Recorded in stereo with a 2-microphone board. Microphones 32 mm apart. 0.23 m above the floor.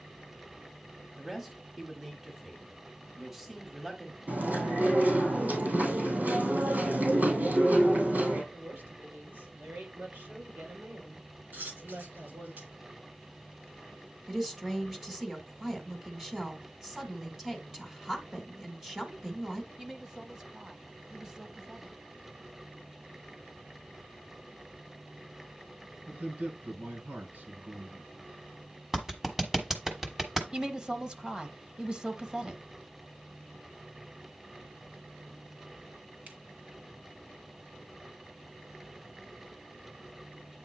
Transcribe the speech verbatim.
The rest he would leave to fate, which seemed reluctant Well, the worst of it is, there ain't much show to get 'em in. They left that one. It is strange to see a quiet-looking shell suddenly take to hopping and jumping like... He made us almost cry. He was so pathetic. At the depth of my hearts of gold. He made us almost cry. He was so pathetic.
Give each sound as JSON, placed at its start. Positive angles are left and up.
{"t": 1.1, "sound": "a man speaking", "side_deg": -5, "distance_m": 1.5}
{"t": 4.3, "sound": "chewing", "side_deg": -70, "distance_m": 2.5}
{"t": 8.5, "sound": "a woman speaking", "side_deg": -75, "distance_m": 4.0}
{"t": 11.5, "sound": "a dropped coin", "side_deg": -75, "distance_m": 5.5}
{"t": 14.3, "sound": "a woman speaking", "side_deg": -10, "distance_m": 1.9}
{"t": 19.8, "sound": "a woman speaking", "side_deg": -15, "distance_m": 0.9}
{"t": 26.1, "sound": "a man speaking", "side_deg": -65, "distance_m": 3.5}
{"t": 28.9, "sound": "a clap", "side_deg": -10, "distance_m": 1.4}
{"t": 30.5, "sound": "a woman speaking", "side_deg": -25, "distance_m": 1.2}
{"t": 36.3, "sound": "a finger snap", "side_deg": -45, "distance_m": 2.5}